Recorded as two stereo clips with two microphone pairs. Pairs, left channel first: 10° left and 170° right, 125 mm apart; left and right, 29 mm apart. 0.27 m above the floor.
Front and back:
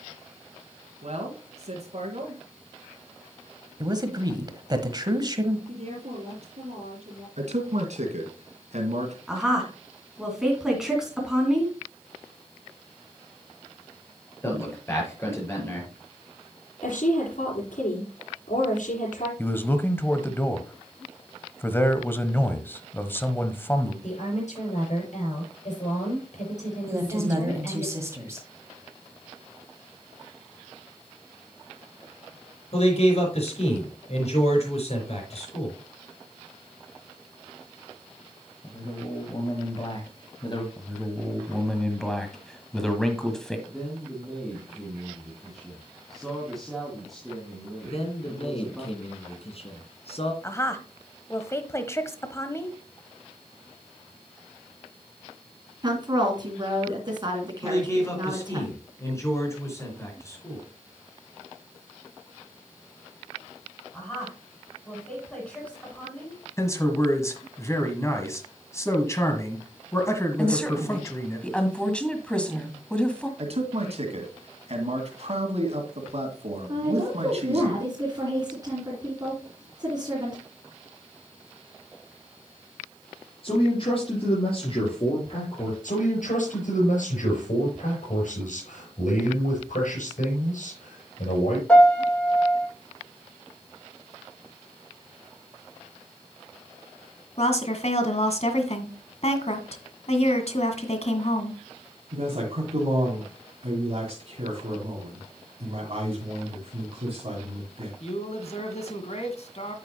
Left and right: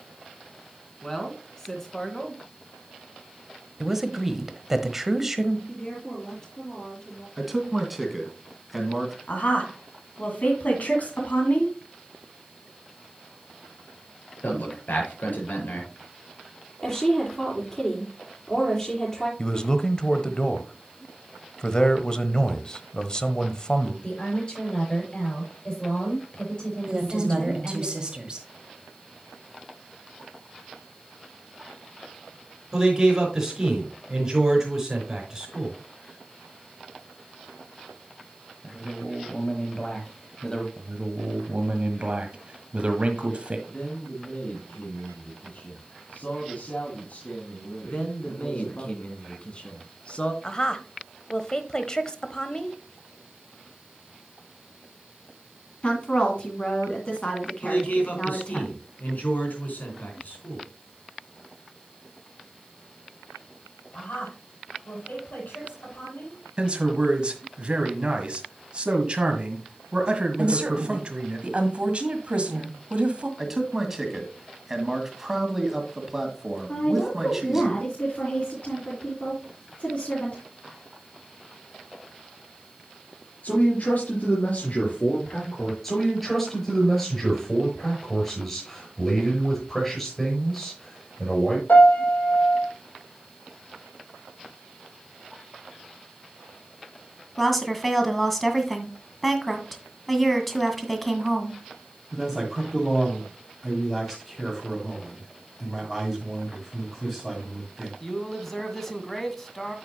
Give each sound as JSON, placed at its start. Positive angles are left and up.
{"t": 1.0, "sound": "a man speaking", "azimuth_deg": 165, "distance_m": 3.0}
{"t": 3.8, "sound": "a man speaking", "azimuth_deg": -155, "distance_m": 1.2}
{"t": 5.7, "sound": "a woman speaking", "azimuth_deg": 160, "distance_m": 4.5}
{"t": 7.4, "sound": "a man speaking", "azimuth_deg": -175, "distance_m": 2.0}
{"t": 9.3, "sound": "a woman speaking", "azimuth_deg": 105, "distance_m": 2.5}
{"t": 14.4, "sound": "a man speaking", "azimuth_deg": 80, "distance_m": 5.5}
{"t": 16.8, "sound": "a woman speaking", "azimuth_deg": 20, "distance_m": 6.5}
{"t": 19.4, "sound": "a man speaking", "azimuth_deg": 55, "distance_m": 1.0}
{"t": 24.0, "sound": "a woman speaking", "azimuth_deg": 35, "distance_m": 6.5}
{"t": 26.9, "sound": "a woman speaking", "azimuth_deg": -115, "distance_m": 1.8}
{"t": 32.7, "sound": "a man speaking", "azimuth_deg": -20, "distance_m": 4.5}
{"t": 38.6, "sound": "a man speaking", "azimuth_deg": 25, "distance_m": 1.5}
{"t": 40.8, "sound": "a man speaking", "azimuth_deg": -70, "distance_m": 1.6}
{"t": 43.7, "sound": "a man speaking", "azimuth_deg": 100, "distance_m": 2.0}
{"t": 47.9, "sound": "a man speaking", "azimuth_deg": 40, "distance_m": 2.5}
{"t": 50.4, "sound": "a woman speaking", "azimuth_deg": 50, "distance_m": 1.1}
{"t": 55.8, "sound": "a woman speaking", "azimuth_deg": 140, "distance_m": 2.5}
{"t": 57.6, "sound": "a man speaking", "azimuth_deg": 75, "distance_m": 4.0}
{"t": 63.9, "sound": "a woman speaking", "azimuth_deg": 90, "distance_m": 7.5}
{"t": 66.6, "sound": "a man speaking", "azimuth_deg": -50, "distance_m": 1.5}
{"t": 70.4, "sound": "a woman speaking", "azimuth_deg": -65, "distance_m": 1.9}
{"t": 73.4, "sound": "a man speaking", "azimuth_deg": -160, "distance_m": 2.5}
{"t": 76.7, "sound": "a woman speaking", "azimuth_deg": 130, "distance_m": 3.5}
{"t": 83.4, "sound": "a man speaking", "azimuth_deg": 55, "distance_m": 4.5}
{"t": 85.8, "sound": "a man speaking", "azimuth_deg": 10, "distance_m": 6.0}
{"t": 91.7, "sound": "a piano", "azimuth_deg": 90, "distance_m": 6.5}
{"t": 97.4, "sound": "a woman speaking", "azimuth_deg": 0, "distance_m": 1.8}
{"t": 102.1, "sound": "a man speaking", "azimuth_deg": 175, "distance_m": 2.5}
{"t": 108.0, "sound": "a man speaking", "azimuth_deg": 10, "distance_m": 1.9}